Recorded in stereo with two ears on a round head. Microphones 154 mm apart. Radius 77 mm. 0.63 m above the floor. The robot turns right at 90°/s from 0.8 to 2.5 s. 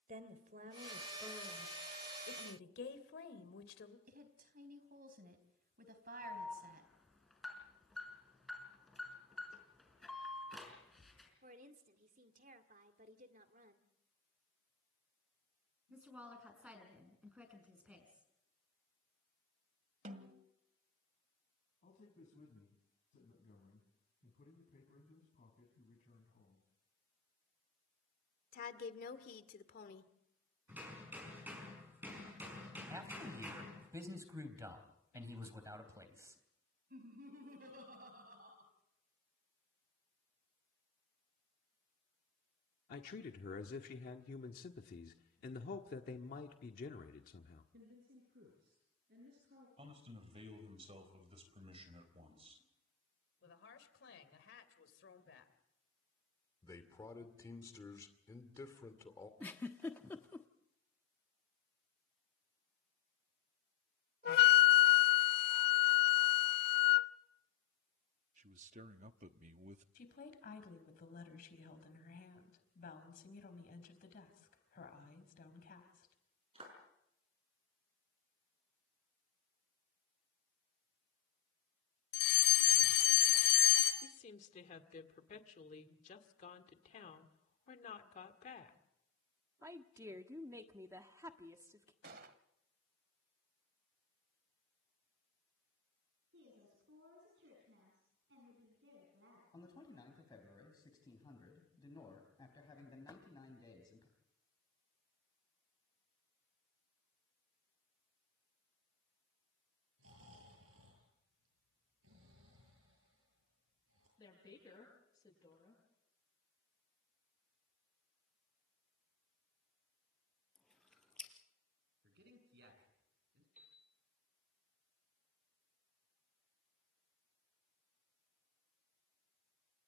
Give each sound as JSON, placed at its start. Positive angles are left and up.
{"t": 0.1, "sound": "a woman speaking", "azimuth_deg": -50, "distance_m": 2.5}
{"t": 4.1, "sound": "a woman speaking", "side_deg": -55, "distance_m": 4.0}
{"t": 6.2, "sound": "an alarm", "side_deg": 0, "distance_m": 4.5}
{"t": 11.4, "sound": "a woman speaking", "side_deg": -50, "distance_m": 2.0}
{"t": 15.9, "sound": "a woman speaking", "side_deg": -10, "distance_m": 5.5}
{"t": 20.1, "sound": "a snare drum", "side_deg": -45, "distance_m": 1.8}
{"t": 21.8, "sound": "a man speaking", "side_deg": 45, "distance_m": 5.0}
{"t": 28.5, "sound": "a woman speaking", "side_deg": 55, "distance_m": 1.8}
{"t": 30.7, "sound": "hammering", "side_deg": -10, "distance_m": 6.5}
{"t": 32.9, "sound": "a man speaking", "side_deg": -15, "distance_m": 3.5}
{"t": 36.9, "sound": "laughter", "side_deg": -55, "distance_m": 5.5}
{"t": 42.9, "sound": "a man speaking", "side_deg": 50, "distance_m": 1.4}
{"t": 47.7, "sound": "a woman speaking", "side_deg": -60, "distance_m": 8.0}
{"t": 49.8, "sound": "a man speaking", "side_deg": -35, "distance_m": 4.0}
{"t": 53.4, "sound": "a woman speaking", "side_deg": 75, "distance_m": 3.0}
{"t": 56.6, "sound": "a man speaking", "side_deg": 20, "distance_m": 2.5}
{"t": 59.4, "sound": "a giggle", "side_deg": 10, "distance_m": 1.2}
{"t": 64.2, "sound": "a flute", "side_deg": 60, "distance_m": 0.8}
{"t": 68.4, "sound": "a man speaking", "side_deg": -40, "distance_m": 0.9}
{"t": 70.0, "sound": "a woman speaking", "side_deg": 55, "distance_m": 4.5}
{"t": 76.5, "sound": "a clap", "side_deg": -35, "distance_m": 6.0}
{"t": 82.1, "sound": "a fire alarm", "side_deg": 70, "distance_m": 4.5}
{"t": 84.0, "sound": "a woman speaking", "side_deg": 40, "distance_m": 1.8}
{"t": 89.6, "sound": "a woman speaking", "side_deg": -15, "distance_m": 1.4}
{"t": 92.0, "sound": "a gunshot", "side_deg": -55, "distance_m": 1.2}
{"t": 96.3, "sound": "a woman speaking", "side_deg": -70, "distance_m": 7.5}
{"t": 99.5, "sound": "a man speaking", "side_deg": 25, "distance_m": 3.5}
{"t": 103.1, "sound": "knocking", "side_deg": 20, "distance_m": 2.5}
{"t": 110.0, "sound": "snoring", "side_deg": -85, "distance_m": 8.5}
{"t": 114.2, "sound": "a woman speaking", "side_deg": 25, "distance_m": 10.0}
{"t": 120.5, "sound": "chewing", "side_deg": 5, "distance_m": 3.0}
{"t": 122.0, "sound": "a man speaking", "side_deg": -65, "distance_m": 7.5}
{"t": 123.6, "sound": "a piano", "side_deg": -10, "distance_m": 7.0}